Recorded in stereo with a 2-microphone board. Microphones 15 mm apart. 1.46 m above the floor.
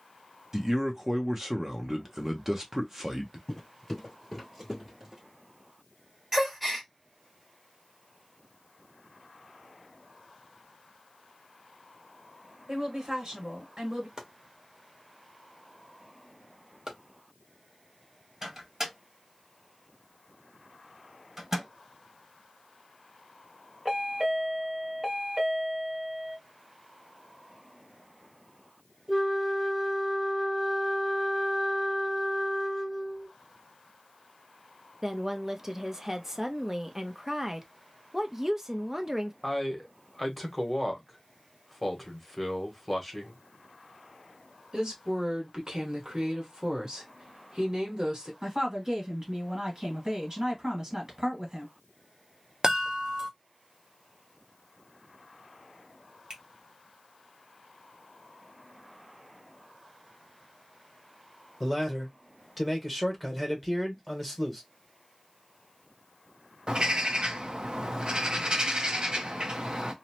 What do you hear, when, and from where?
0.5 s a man speaking: 25° right (ahead or behind), 0.6 m
3.5 s footsteps: 15° left (ahead or behind), 1.7 m; by 5.2 s 25° right (ahead or behind), 1.6 m
6.3 s a gasp: centre (ahead or behind), 1.2 m
12.7 s a woman speaking: 50° right (ahead or behind), 1.4 m
14.2 s chopping: 45° right (ahead or behind), 1.0 m
18.4 s a microwave: 30° right (ahead or behind), 1.4 m
23.9 s a chime: 25° right (ahead or behind), 1.6 m
29.1 s a flute: centre (ahead or behind), 1.7 m
35.0 s a woman speaking: 25° right (ahead or behind), 0.5 m
39.4 s a man speaking: 5° left (ahead or behind), 1.1 m
44.7 s a woman speaking: 50° right (ahead or behind), 1.2 m
48.4 s a woman speaking: 35° right (ahead or behind), 1.4 m
52.6 s a chime: 45° right (ahead or behind), 0.8 m
56.3 s a finger snap: 50° right (ahead or behind), 1.5 m
61.6 s a man speaking: 5° right (ahead or behind), 1.2 m
66.7 s a bird: 60° right (ahead or behind), 0.6 m